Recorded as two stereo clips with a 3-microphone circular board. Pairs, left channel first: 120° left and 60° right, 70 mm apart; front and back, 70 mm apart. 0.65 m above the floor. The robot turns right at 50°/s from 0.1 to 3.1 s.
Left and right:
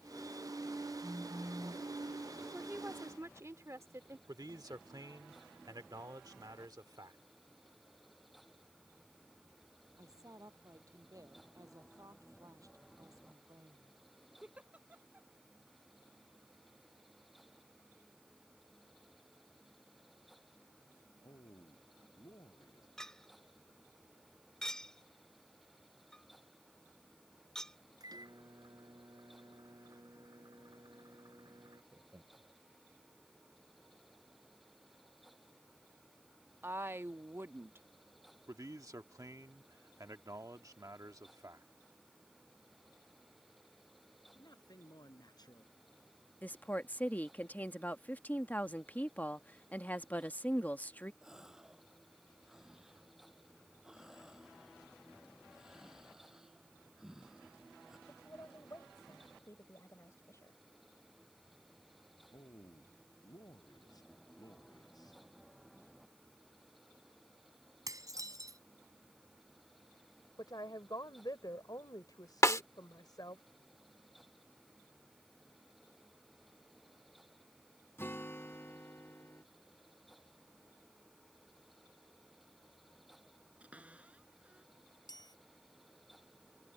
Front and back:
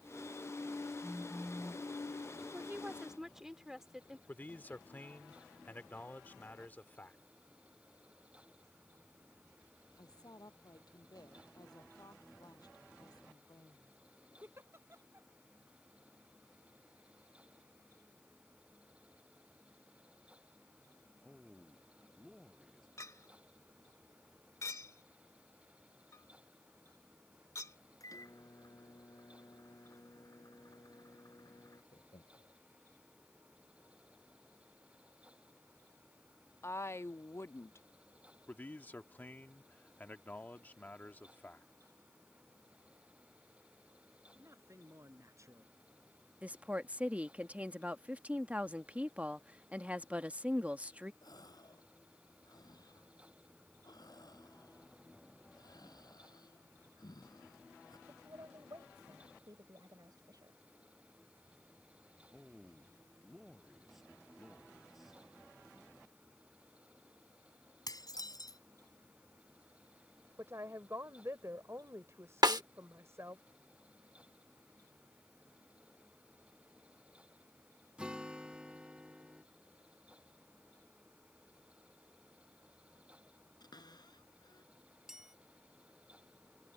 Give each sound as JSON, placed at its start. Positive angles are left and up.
{"t": 1.0, "sound": "a phone buzzing", "azimuth_deg": -100}
{"t": 2.5, "sound": "a woman speaking", "azimuth_deg": -125}
{"t": 4.3, "sound": "a man speaking", "azimuth_deg": -65}
{"t": 10.0, "sound": "a woman speaking", "azimuth_deg": -25}
{"t": 14.4, "sound": "a giggle", "azimuth_deg": -130}
{"t": 21.2, "sound": "a man speaking", "azimuth_deg": 90}
{"t": 23.0, "sound": "a clink", "azimuth_deg": 40}
{"t": 28.0, "sound": "a microwave", "azimuth_deg": -35}
{"t": 31.9, "sound": "laughter", "azimuth_deg": -5}
{"t": 36.6, "sound": "a woman speaking", "azimuth_deg": -25}
{"t": 38.5, "sound": "a man speaking", "azimuth_deg": -60}
{"t": 44.4, "sound": "a man speaking", "azimuth_deg": 135}
{"t": 46.4, "sound": "a woman speaking", "azimuth_deg": 140}
{"t": 51.2, "sound": "a gasp", "azimuth_deg": 25}
{"t": 58.1, "sound": "a woman speaking", "azimuth_deg": 165}
{"t": 62.3, "sound": "a man speaking", "azimuth_deg": 95}
{"t": 67.9, "sound": "dishes clattering", "azimuth_deg": -25}
{"t": 70.4, "sound": "a woman speaking", "azimuth_deg": 135}
{"t": 72.4, "sound": "a snare drum", "azimuth_deg": 165}
{"t": 78.0, "sound": "a guitar", "azimuth_deg": 115}
{"t": 83.6, "sound": "a cupboard door", "azimuth_deg": 10}
{"t": 85.1, "sound": "a chime", "azimuth_deg": 95}